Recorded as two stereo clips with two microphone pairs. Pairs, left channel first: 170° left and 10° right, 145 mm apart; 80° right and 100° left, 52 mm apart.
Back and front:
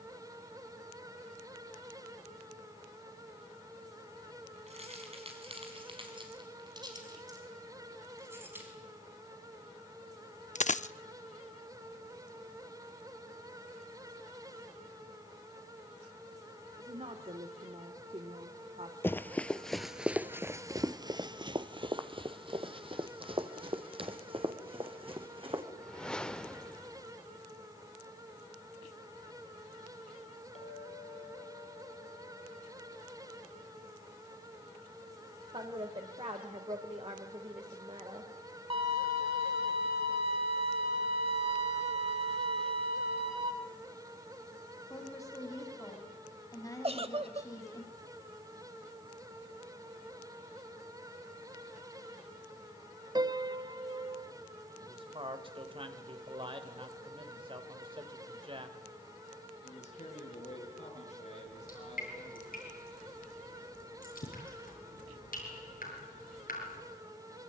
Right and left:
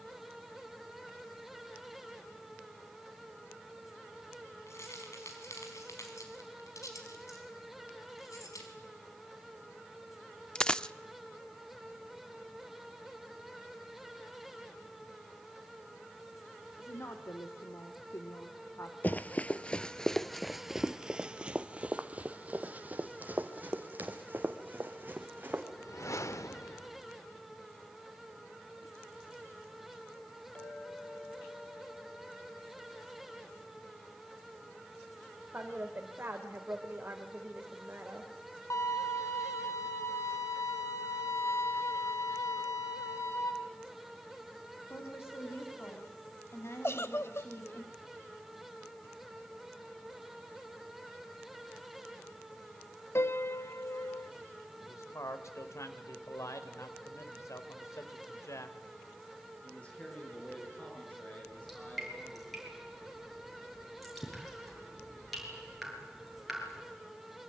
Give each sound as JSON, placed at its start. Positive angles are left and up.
{"t": 4.7, "sound": "keys jangling", "azimuth_deg": -50, "distance_m": 5.0}
{"t": 10.6, "sound": "a dropped coin", "azimuth_deg": -155, "distance_m": 0.6}
{"t": 16.8, "sound": "a woman speaking", "azimuth_deg": -50, "distance_m": 1.9}
{"t": 19.0, "sound": "running footsteps", "azimuth_deg": -120, "distance_m": 0.8}
{"t": 25.7, "sound": "a whoosh", "azimuth_deg": -105, "distance_m": 0.7}
{"t": 30.6, "sound": "a clink", "azimuth_deg": -145, "distance_m": 4.5}
{"t": 35.5, "sound": "a woman speaking", "azimuth_deg": 40, "distance_m": 2.0}
{"t": 38.7, "sound": "a violin", "azimuth_deg": -60, "distance_m": 3.5}
{"t": 44.9, "sound": "a woman speaking", "azimuth_deg": -120, "distance_m": 6.0}
{"t": 46.8, "sound": "a giggle", "azimuth_deg": -50, "distance_m": 0.9}
{"t": 53.1, "sound": "a piano", "azimuth_deg": -60, "distance_m": 0.5}
{"t": 54.8, "sound": "a man speaking", "azimuth_deg": -60, "distance_m": 2.5}
{"t": 59.6, "sound": "a man speaking", "azimuth_deg": -150, "distance_m": 9.0}
{"t": 61.4, "sound": "dripping", "azimuth_deg": -170, "distance_m": 7.0}